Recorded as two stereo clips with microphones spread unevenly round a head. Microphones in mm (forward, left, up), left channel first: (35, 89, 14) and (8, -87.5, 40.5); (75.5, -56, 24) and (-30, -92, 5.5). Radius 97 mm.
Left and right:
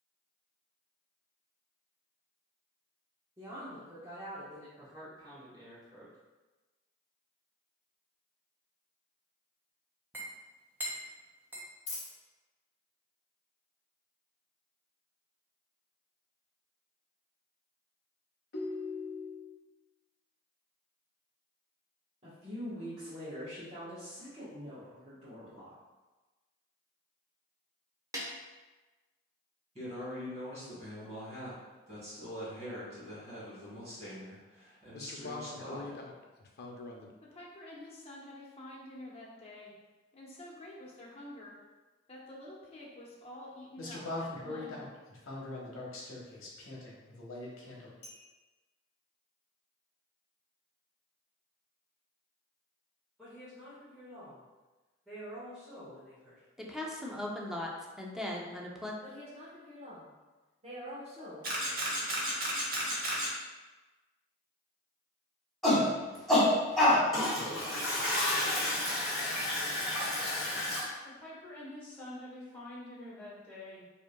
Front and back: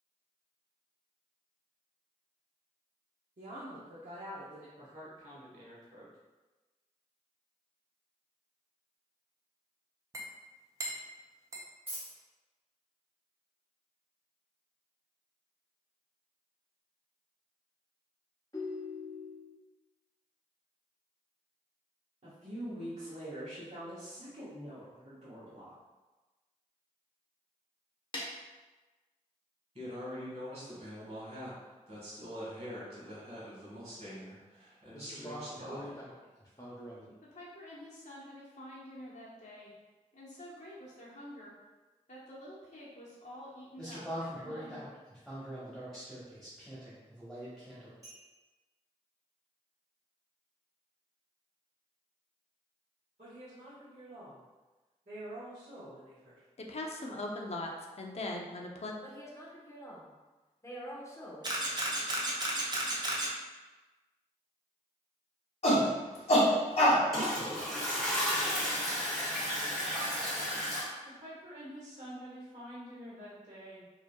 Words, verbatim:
The onlooker got out of it. Her heart pounded in her throat. A few weeks later, she found a second note on her door block. He had already noticed the Panama hat that still adhered to the head of the Mustanger, and Mister Frost hurried out and found Robin. The piper and his son had a fine dinner that day, and so great was their hunger that the little pig was all eaten Mister up. Mister Boffin hurried out and found her on the dark staircase, panting with a lighted candle. But he has not been here long. They are all sold in England. They passed some open lots, and then, on a plump... But he has not been here long. They are all sold. The piper and his son had a fine dinner that day,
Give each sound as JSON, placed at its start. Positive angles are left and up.
{"t": 3.4, "sound": "a woman speaking", "azimuth_deg": -175, "distance_m": 0.6}
{"t": 4.8, "sound": "a man speaking", "azimuth_deg": -170, "distance_m": 1.2}
{"t": 10.1, "sound": "a clink", "azimuth_deg": -130, "distance_m": 0.5}
{"t": 11.9, "sound": "a dropped coin", "azimuth_deg": 120, "distance_m": 0.8}
{"t": 18.5, "sound": "a ringtone", "azimuth_deg": 65, "distance_m": 0.7}
{"t": 22.2, "sound": "a woman speaking", "azimuth_deg": -155, "distance_m": 1.3}
{"t": 28.1, "sound": "a snare drum", "azimuth_deg": -25, "distance_m": 0.9}
{"t": 29.8, "sound": "a man speaking", "azimuth_deg": -155, "distance_m": 1.9}
{"t": 34.9, "sound": "a man speaking", "azimuth_deg": 90, "distance_m": 0.6}
{"t": 37.2, "sound": "a woman speaking", "azimuth_deg": 25, "distance_m": 1.0}
{"t": 43.8, "sound": "a man speaking", "azimuth_deg": 105, "distance_m": 1.0}
{"t": 48.0, "sound": "a clink", "azimuth_deg": 125, "distance_m": 1.0}
{"t": 53.2, "sound": "a woman speaking", "azimuth_deg": 170, "distance_m": 1.6}
{"t": 56.6, "sound": "a woman speaking", "azimuth_deg": -10, "distance_m": 0.6}
{"t": 59.0, "sound": "a woman speaking", "azimuth_deg": -45, "distance_m": 1.2}
{"t": 61.4, "sound": "a camera shutter", "azimuth_deg": -115, "distance_m": 0.8}
{"t": 65.6, "sound": "a shout", "azimuth_deg": -5, "distance_m": 2.0}
{"t": 67.1, "sound": "a toilet flushing", "azimuth_deg": -40, "distance_m": 1.2}
{"t": 71.0, "sound": "a woman speaking", "azimuth_deg": 165, "distance_m": 1.1}